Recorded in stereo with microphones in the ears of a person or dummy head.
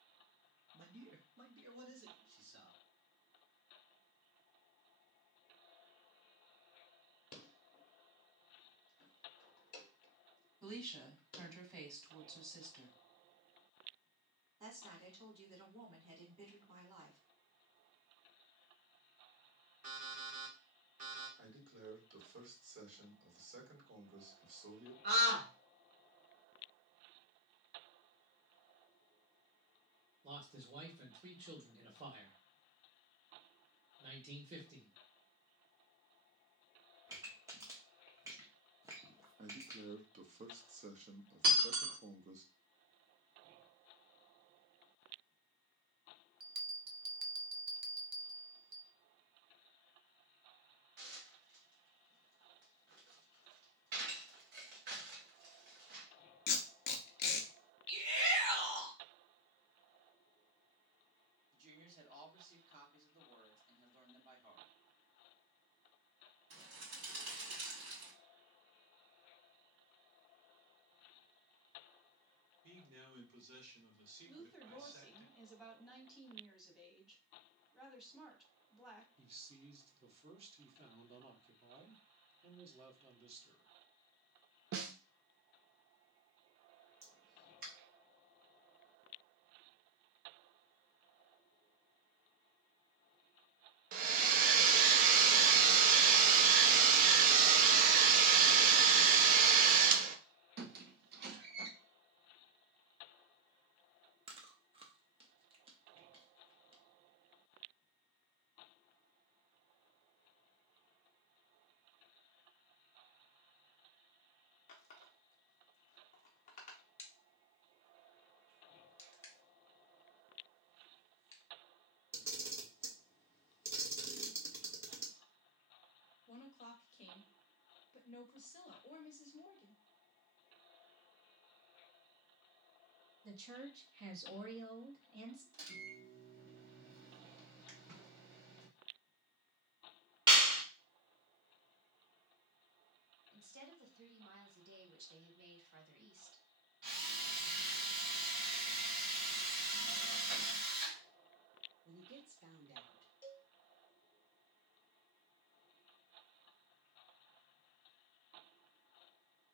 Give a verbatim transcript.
My dear, my dear, what is it? She sobbed. Alicia turned her face towards her sister. Last night I told you that a woman had embittered my life. I declare the first session of the Second Congress of Soviet... Ah! Lost his wife and three children in a fire. nineteen fifteen. I declare the first session of the Second Congress. The juniors had all received copies of the words and had learned them by heart. Being now in possession of a secret Luther Dorsey is about nineteen years of age. Rather smart, black. He seized the first he found unoccupied and was left undisturbed. One o'clock came, but no Priscilla or Missus Morgan. The church has Oreoed and... Instead of the thirty miles a day which they had made farther east, when he gets found out,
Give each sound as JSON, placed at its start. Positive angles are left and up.
{"t": 0.7, "sound": "a man speaking", "side_deg": -35, "distance_m": 0.6}
{"t": 7.3, "sound": "a rattle", "side_deg": 45, "distance_m": 0.9}
{"t": 10.6, "sound": "a woman speaking", "side_deg": -20, "distance_m": 2.0}
{"t": 14.6, "sound": "a woman speaking", "side_deg": -35, "distance_m": 1.8}
{"t": 19.8, "sound": "an alarm clock", "side_deg": -40, "distance_m": 1.4}
{"t": 21.4, "sound": "a man speaking", "side_deg": -75, "distance_m": 2.0}
{"t": 25.0, "sound": "a scream", "side_deg": -60, "distance_m": 2.0}
{"t": 30.2, "sound": "a man speaking", "side_deg": -35, "distance_m": 1.4}
{"t": 37.1, "sound": "a pop", "side_deg": -15, "distance_m": 0.7}
{"t": 39.4, "sound": "a man speaking", "side_deg": -35, "distance_m": 0.7}
{"t": 41.4, "sound": "breaking glass", "side_deg": -55, "distance_m": 1.5}
{"t": 46.4, "sound": "a bell", "side_deg": -50, "distance_m": 0.6}
{"t": 51.0, "sound": "dishes clattering", "side_deg": -55, "distance_m": 1.0}
{"t": 56.5, "sound": "tape being pulled", "side_deg": 50, "distance_m": 0.6}
{"t": 57.9, "sound": "a shout", "side_deg": -65, "distance_m": 2.5}
{"t": 61.5, "sound": "a woman speaking", "side_deg": -45, "distance_m": 1.6}
{"t": 66.5, "sound": "a bird", "side_deg": -70, "distance_m": 2.5}
{"t": 72.6, "sound": "a man speaking", "side_deg": -70, "distance_m": 1.8}
{"t": 74.2, "sound": "a woman speaking", "side_deg": 0, "distance_m": 1.3}
{"t": 79.2, "sound": "a man speaking", "side_deg": -35, "distance_m": 1.2}
{"t": 84.7, "sound": "a snare drum", "side_deg": -60, "distance_m": 0.5}
{"t": 87.0, "sound": "a pop", "side_deg": -45, "distance_m": 0.9}
{"t": 93.9, "sound": "a hair dryer", "side_deg": -50, "distance_m": 0.7}
{"t": 100.6, "sound": "a squeak", "side_deg": -60, "distance_m": 0.8}
{"t": 104.3, "sound": "chewing", "side_deg": -30, "distance_m": 0.6}
{"t": 114.7, "sound": "a running tap", "side_deg": 45, "distance_m": 0.7}
{"t": 117.0, "sound": "a crack", "side_deg": 15, "distance_m": 0.8}
{"t": 122.1, "sound": "a camera shutter", "side_deg": -15, "distance_m": 1.0}
{"t": 126.3, "sound": "a woman speaking", "side_deg": 40, "distance_m": 0.8}
{"t": 133.2, "sound": "a woman speaking", "side_deg": -55, "distance_m": 1.5}
{"t": 135.5, "sound": "a microwave", "side_deg": -55, "distance_m": 2.5}
{"t": 137.7, "sound": "a splash", "side_deg": -60, "distance_m": 1.5}
{"t": 140.3, "sound": "a clap", "side_deg": -20, "distance_m": 1.0}
{"t": 143.3, "sound": "a woman speaking", "side_deg": -75, "distance_m": 2.0}
{"t": 146.8, "sound": "a drill", "side_deg": -60, "distance_m": 0.9}
{"t": 151.8, "sound": "a woman speaking", "side_deg": -60, "distance_m": 1.4}
{"t": 153.2, "sound": "a cowbell", "side_deg": 15, "distance_m": 0.9}